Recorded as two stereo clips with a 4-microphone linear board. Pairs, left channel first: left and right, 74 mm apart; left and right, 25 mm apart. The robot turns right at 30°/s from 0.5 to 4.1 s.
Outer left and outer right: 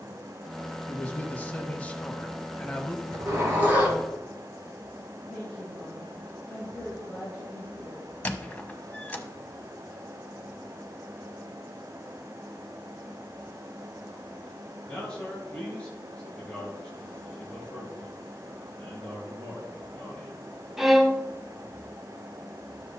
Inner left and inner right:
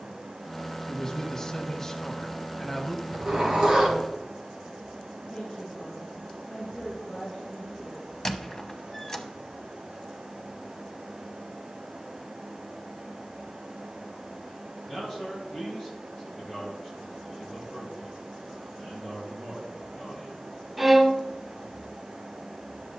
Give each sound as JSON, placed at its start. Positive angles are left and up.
{"t": 0.9, "sound": "a man speaking", "side_deg": 20, "distance_m": 1.0}
{"t": 3.1, "sound": "a zipper", "side_deg": -40, "distance_m": 4.0}
{"t": 5.3, "sound": "a woman speaking", "side_deg": 25, "distance_m": 5.0}
{"t": 8.2, "sound": "a squeak", "side_deg": 20, "distance_m": 0.8}
{"t": 14.9, "sound": "a man speaking", "side_deg": 15, "distance_m": 3.5}
{"t": 20.8, "sound": "a violin", "side_deg": -5, "distance_m": 0.7}